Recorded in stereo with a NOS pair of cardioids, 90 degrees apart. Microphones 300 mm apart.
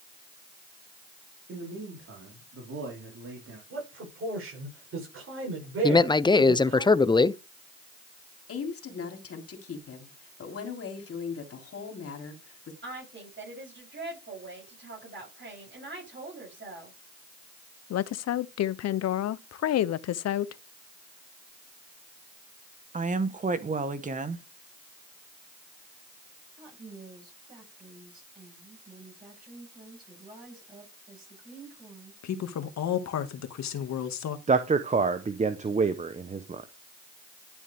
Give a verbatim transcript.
In the meantime, the boy had laid down. What proportion does climate bear? He met my gaze imperturbably. Ames did not attempt to keep him, but went away feeling that the whole matter was... I think that it is a dreadful way to talk about praying, and I told her so. Let us out, dear Pandora. Pray let us out. I am quite well again. Hot mills, factories, and manufacturing plants would rise up as the green corn. People from all parts of the Christian world saw... Doctor Carr began to waver in his mind.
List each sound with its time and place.
1.5 s a man speaking: 50° right, 4 m
3.7 s a man speaking: 45° right, 7.5 m
5.8 s a man speaking: 15° left, 0.7 m
8.5 s a woman speaking: 50° left, 3 m
12.8 s a woman speaking: 40° right, 8 m
17.9 s a woman speaking: 60° left, 0.7 m
22.9 s a woman speaking: 25° right, 1.4 m
26.6 s a woman speaking: 30° right, 8 m
32.2 s a woman speaking: 65° left, 1.9 m
34.5 s a man speaking: 25° right, 0.9 m